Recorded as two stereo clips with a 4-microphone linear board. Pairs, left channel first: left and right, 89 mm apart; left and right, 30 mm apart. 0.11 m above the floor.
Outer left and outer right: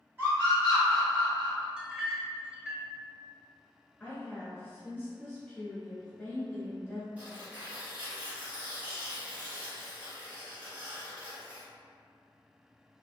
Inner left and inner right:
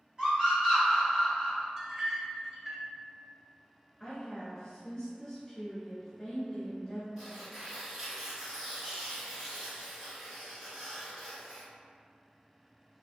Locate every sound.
0.2 s a scream: 30° right (ahead or behind), 1.8 m; by 1.7 s 25° left (ahead or behind), 2 m
1.8 s a clink: 10° right (ahead or behind), 0.8 m
4.0 s a woman speaking: 20° left (ahead or behind), 1.6 m
7.2 s tearing paper: 15° right (ahead or behind), 1.5 m